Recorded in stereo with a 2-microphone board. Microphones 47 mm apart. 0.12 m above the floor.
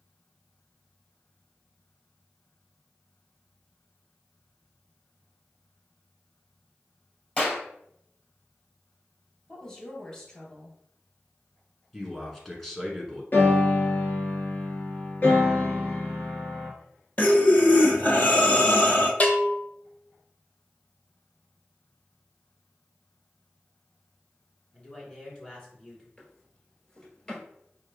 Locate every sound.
7.4 s a clap: 25° left (ahead or behind), 2 m
9.5 s a woman speaking: 20° left (ahead or behind), 2.0 m
11.9 s a man speaking: 5° left (ahead or behind), 1.0 m
13.3 s a piano: 45° left (ahead or behind), 1.6 m
17.2 s breathing: 35° left (ahead or behind), 1.1 m
19.2 s a bell: 30° left (ahead or behind), 0.9 m
24.7 s a man speaking: 15° left (ahead or behind), 1.6 m
26.2 s a drawer: 20° left (ahead or behind), 1.3 m